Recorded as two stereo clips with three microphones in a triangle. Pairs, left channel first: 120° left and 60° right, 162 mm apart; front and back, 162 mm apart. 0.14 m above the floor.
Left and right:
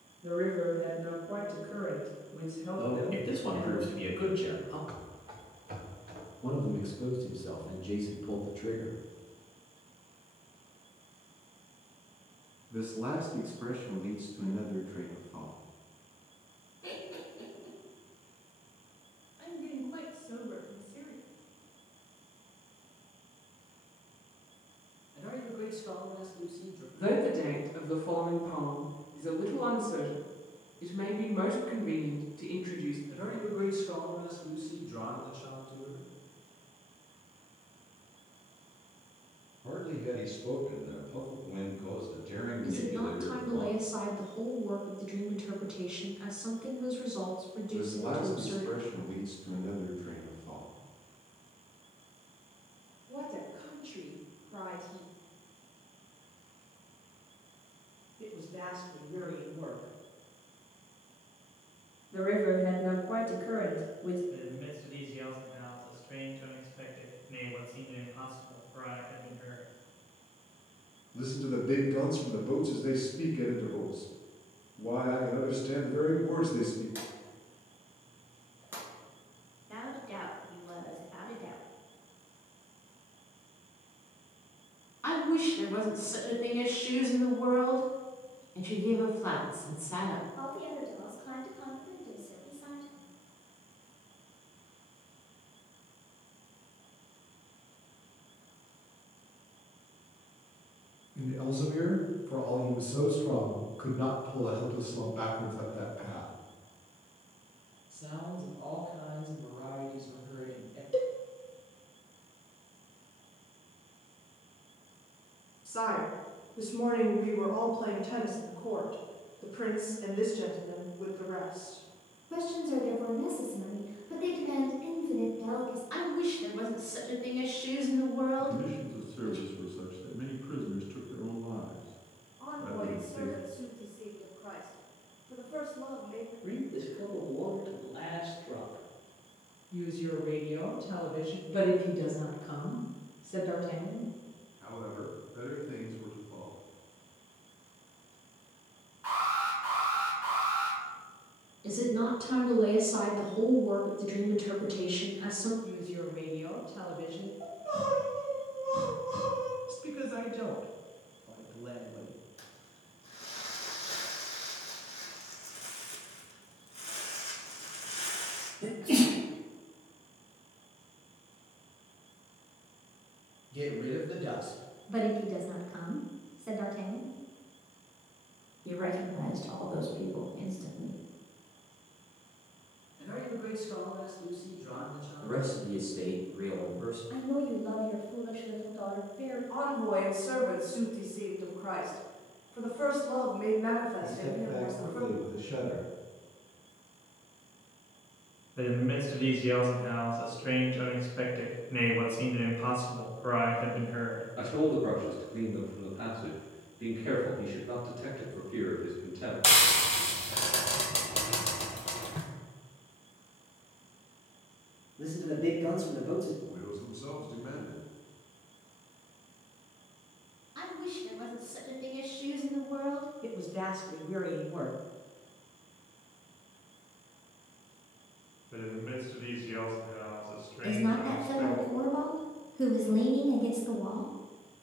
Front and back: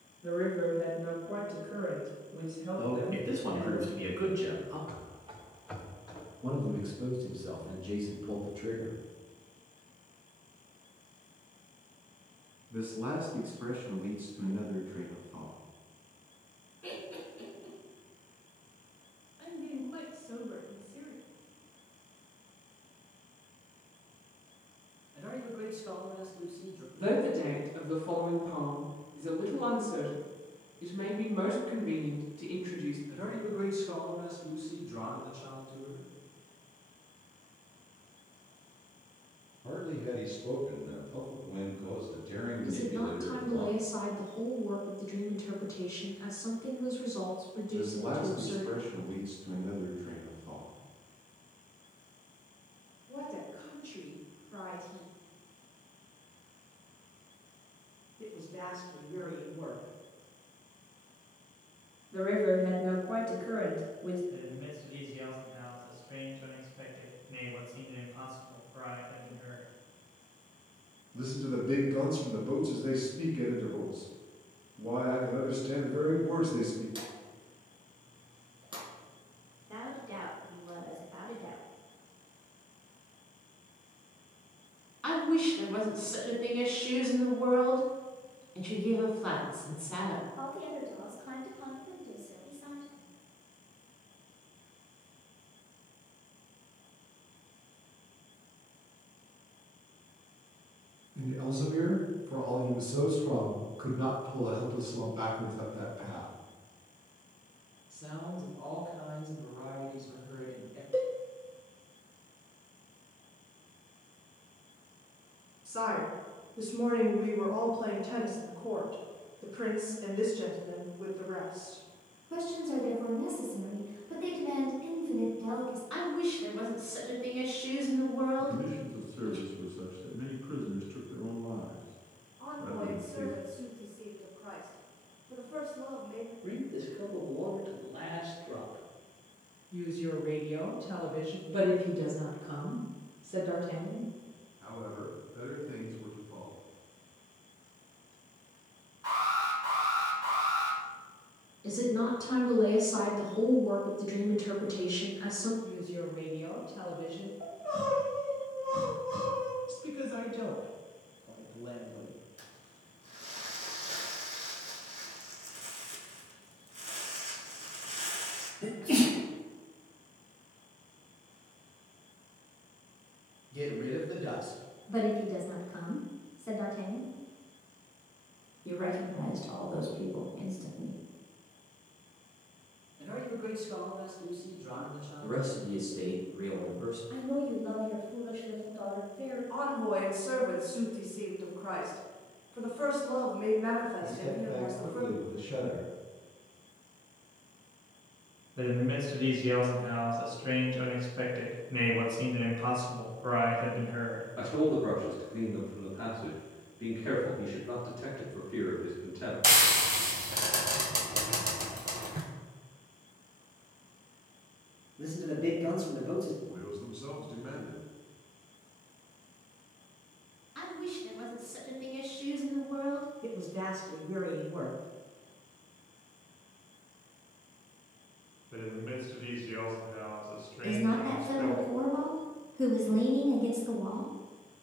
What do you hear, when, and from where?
0.2 s a woman speaking: 85° right, 1.9 m; by 3.8 s 140° left, 2 m
2.8 s a man speaking: 125° left, 1.2 m
4.9 s running footsteps: 150° right, 0.8 m; by 6.3 s 60° right, 1.2 m
6.4 s a man speaking: 145° left, 1.3 m
12.7 s a man speaking: 125° right, 1.1 m
16.8 s laughter: 70° left, 1.4 m
19.4 s a woman speaking: 80° left, 1.4 m
25.1 s a man speaking: 110° left, 1.3 m
26.9 s a woman speaking: 160° left, 1.9 m
33.1 s a man speaking: 125° left, 1.8 m
39.6 s a man speaking: 50° right, 1.8 m
42.6 s a woman speaking: 15° left, 1.0 m
47.7 s a man speaking: 155° left, 1.4 m
53.1 s a woman speaking: 70° right, 1.9 m
58.2 s a man speaking: 50° right, 1.6 m
62.1 s a woman speaking: 75° left, 1.0 m
64.3 s a man speaking: 175° left, 1.4 m
71.1 s a man speaking: 155° left, 1.3 m
77.0 s a drawer: 130° right, 1.2 m
79.7 s a woman speaking: 165° right, 1.2 m
85.0 s a woman speaking: 75° left, 1.1 m
90.4 s a woman speaking: 175° left, 2.0 m
101.2 s a man speaking: 170° right, 1.7 m
107.9 s a woman speaking: 50° right, 1.2 m
110.9 s a cowbell: 110° left, 0.7 m
115.7 s a woman speaking: 145° left, 1.6 m
122.3 s a woman speaking: 135° right, 1.4 m
125.9 s a woman speaking: 90° left, 1.4 m
128.4 s a man speaking: 165° right, 1.1 m
132.4 s a woman speaking: 95° right, 1.6 m
136.4 s a man speaking: 160° left, 2.0 m
139.7 s a woman speaking: 75° left, 1.8 m
141.5 s a woman speaking: 150° left, 1.6 m
144.6 s a man speaking: 120° right, 1.3 m
149.0 s an alarm: 130° right, 1.9 m
151.6 s a woman speaking: 50° right, 1.5 m
155.6 s a woman speaking: 40° left, 1.2 m
157.4 s crying: 80° right, 1.7 m
159.7 s a woman speaking: 15° left, 1.2 m
162.4 s crumpling: 160° left, 0.6 m
168.6 s a sneeze: 90° right, 1.8 m
173.5 s a man speaking: 45° right, 1.3 m
174.9 s a woman speaking: 10° left, 1.0 m
178.7 s a woman speaking: 35° right, 1.2 m
183.0 s a man speaking: 155° left, 2.0 m
185.2 s a man speaking: 10° right, 1.3 m
187.1 s a woman speaking: 45° left, 1.7 m
189.5 s a woman speaking: 85° left, 1.5 m
194.0 s a man speaking: 20° right, 1.4 m
198.6 s a man speaking: 175° left, 1.1 m
204.4 s a man speaking: 65° right, 1.6 m
209.4 s frying: 165° left, 0.7 m
215.0 s a man speaking: 125° right, 1.9 m
216.4 s a man speaking: 105° left, 1.0 m
220.6 s a woman speaking: 90° right, 1.4 m
223.2 s a man speaking: 135° right, 1.1 m
228.5 s a man speaking: 60° left, 1.2 m
230.6 s a woman speaking: 145° left, 1.1 m